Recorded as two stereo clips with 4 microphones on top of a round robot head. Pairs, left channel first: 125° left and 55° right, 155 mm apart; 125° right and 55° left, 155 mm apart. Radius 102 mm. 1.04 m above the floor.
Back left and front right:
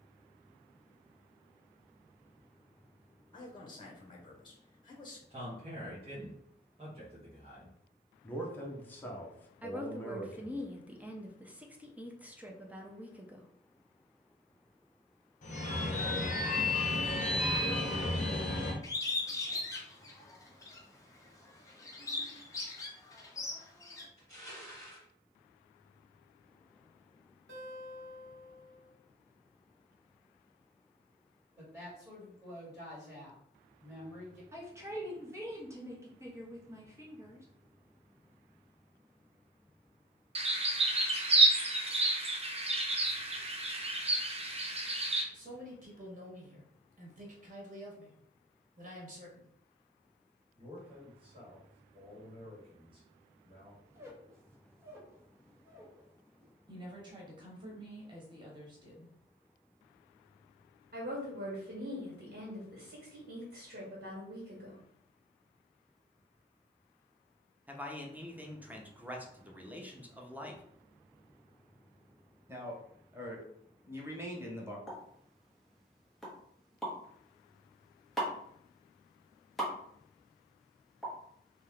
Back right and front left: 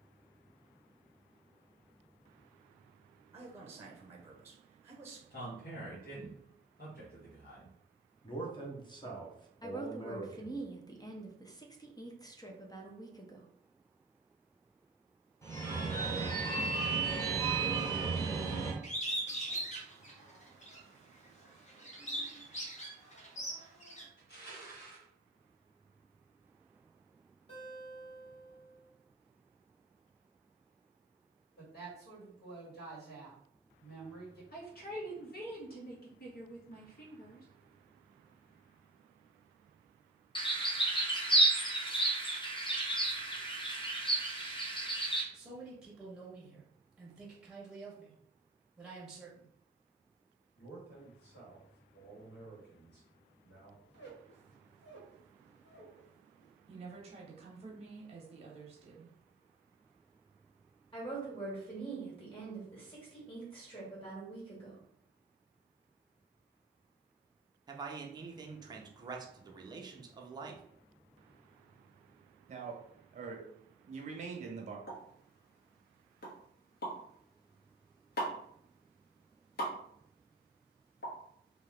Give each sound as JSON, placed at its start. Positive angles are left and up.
{"t": 3.3, "sound": "a man speaking", "azimuth_deg": 115, "distance_m": 0.9}
{"t": 5.3, "sound": "a man speaking", "azimuth_deg": -110, "distance_m": 1.2}
{"t": 8.2, "sound": "a man speaking", "azimuth_deg": -165, "distance_m": 0.9}
{"t": 9.6, "sound": "a woman speaking", "azimuth_deg": -120, "distance_m": 0.6}
{"t": 15.4, "sound": "a phone ringing", "azimuth_deg": 165, "distance_m": 0.8}
{"t": 18.8, "sound": "a bird", "azimuth_deg": -165, "distance_m": 0.8}
{"t": 24.2, "sound": "crushing", "azimuth_deg": -100, "distance_m": 1.3}
{"t": 27.5, "sound": "a guitar", "azimuth_deg": -70, "distance_m": 1.5}
{"t": 31.6, "sound": "a woman speaking", "azimuth_deg": -130, "distance_m": 2.0}
{"t": 34.5, "sound": "a man speaking", "azimuth_deg": -130, "distance_m": 1.5}
{"t": 40.4, "sound": "a bird", "azimuth_deg": -80, "distance_m": 0.8}
{"t": 45.3, "sound": "a man speaking", "azimuth_deg": -30, "distance_m": 1.2}
{"t": 50.6, "sound": "a man speaking", "azimuth_deg": -115, "distance_m": 1.9}
{"t": 53.8, "sound": "a squeak", "azimuth_deg": -130, "distance_m": 0.6}
{"t": 56.7, "sound": "a woman speaking", "azimuth_deg": 5, "distance_m": 1.0}
{"t": 60.9, "sound": "a woman speaking", "azimuth_deg": -60, "distance_m": 1.8}
{"t": 67.7, "sound": "a man speaking", "azimuth_deg": 15, "distance_m": 0.8}
{"t": 72.5, "sound": "a man speaking", "azimuth_deg": 15, "distance_m": 1.1}
{"t": 74.9, "sound": "a pop", "azimuth_deg": -150, "distance_m": 1.0}